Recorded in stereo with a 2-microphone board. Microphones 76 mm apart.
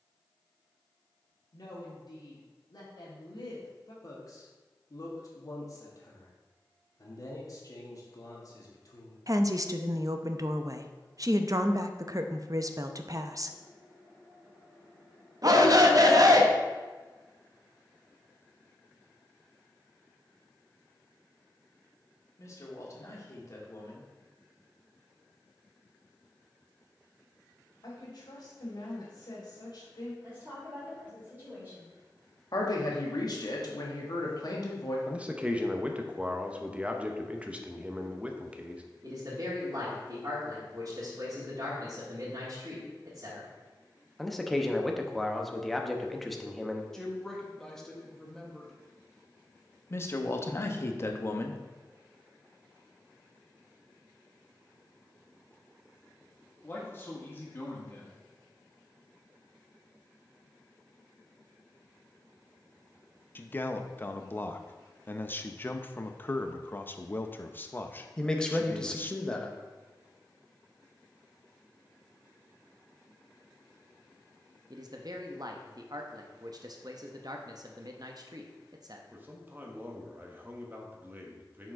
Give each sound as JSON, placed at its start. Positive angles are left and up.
{"t": 1.5, "sound": "a woman speaking", "side_deg": 60, "distance_m": 1.8}
{"t": 4.0, "sound": "a man speaking", "side_deg": 50, "distance_m": 1.8}
{"t": 9.3, "sound": "a woman speaking", "side_deg": -45, "distance_m": 0.5}
{"t": 15.4, "sound": "a shout", "side_deg": -50, "distance_m": 0.9}
{"t": 22.4, "sound": "a man speaking", "side_deg": 40, "distance_m": 1.8}
{"t": 27.8, "sound": "a woman speaking", "side_deg": 65, "distance_m": 2.0}
{"t": 30.2, "sound": "a woman speaking", "side_deg": -30, "distance_m": 3.0}
{"t": 32.5, "sound": "a man speaking", "side_deg": 60, "distance_m": 1.5}
{"t": 35.1, "sound": "a man speaking", "side_deg": -15, "distance_m": 0.7}
{"t": 39.0, "sound": "a man speaking", "side_deg": -50, "distance_m": 1.7}
{"t": 44.2, "sound": "a man speaking", "side_deg": 0, "distance_m": 0.7}
{"t": 46.9, "sound": "a woman speaking", "side_deg": 5, "distance_m": 1.3}
{"t": 49.9, "sound": "a man speaking", "side_deg": 35, "distance_m": 0.8}
{"t": 56.6, "sound": "a man speaking", "side_deg": 30, "distance_m": 2.0}
{"t": 63.4, "sound": "a man speaking", "side_deg": 25, "distance_m": 0.5}
{"t": 68.2, "sound": "a man speaking", "side_deg": 10, "distance_m": 0.8}
{"t": 74.7, "sound": "a man speaking", "side_deg": -55, "distance_m": 0.7}
{"t": 79.1, "sound": "a man speaking", "side_deg": -25, "distance_m": 1.1}